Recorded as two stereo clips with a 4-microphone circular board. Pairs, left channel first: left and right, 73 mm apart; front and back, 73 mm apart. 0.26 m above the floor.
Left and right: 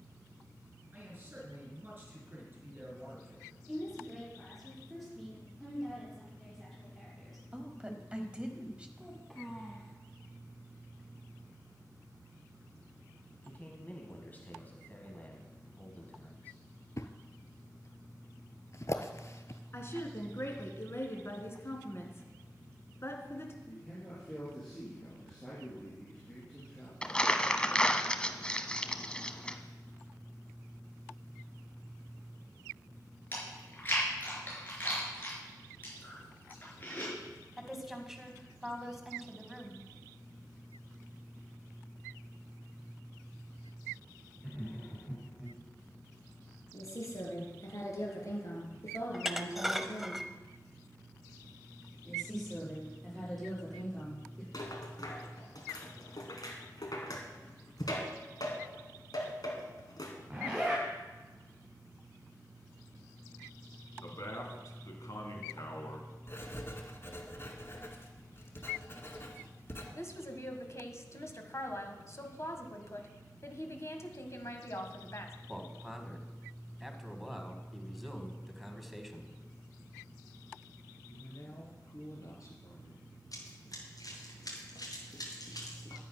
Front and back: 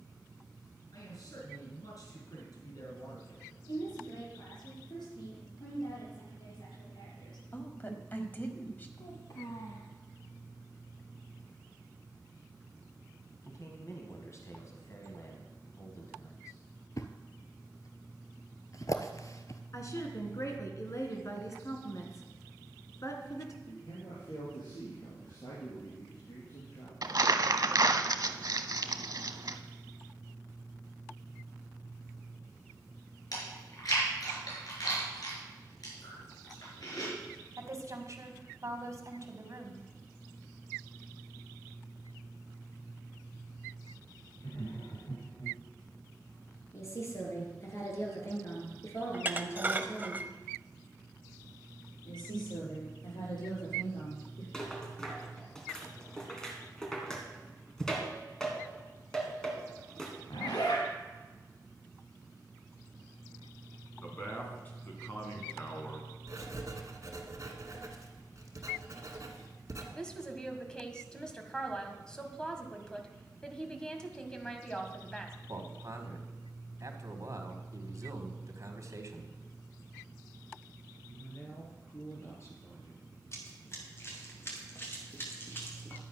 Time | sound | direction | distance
0.9 | a man speaking | 30° right | 3.5 m
3.7 | a woman speaking | straight ahead | 7 m
7.5 | a woman speaking | 30° right | 1.6 m
9.0 | a child speaking | 5° left | 1.7 m
13.3 | a man speaking | 30° left | 1.9 m
17.0 | a thud | 45° left | 1.1 m
19.7 | a woman speaking | 40° left | 2.5 m
23.6 | a man speaking | 10° left | 4.5 m
27.0 | crumpling | 165° left | 0.8 m
33.3 | chewing | 30° left | 5 m
37.6 | a woman speaking | 175° right | 1.9 m
44.4 | laughter | 15° right | 7.5 m
46.7 | a woman speaking | 50° left | 4.5 m
49.1 | dishes clattering | 170° right | 0.8 m
52.0 | a woman speaking | straight ahead | 6 m
54.5 | a rattle | 80° left | 2.5 m
60.3 | a zipper | 20° right | 5.5 m
64.0 | a man speaking | 65° left | 3 m
66.3 | writing | 140° left | 2 m
70.0 | a woman speaking | 75° left | 1.9 m
75.5 | a man speaking | straight behind | 1.8 m
81.0 | a man speaking | 50° left | 5 m
83.3 | running footsteps | 55° left | 4 m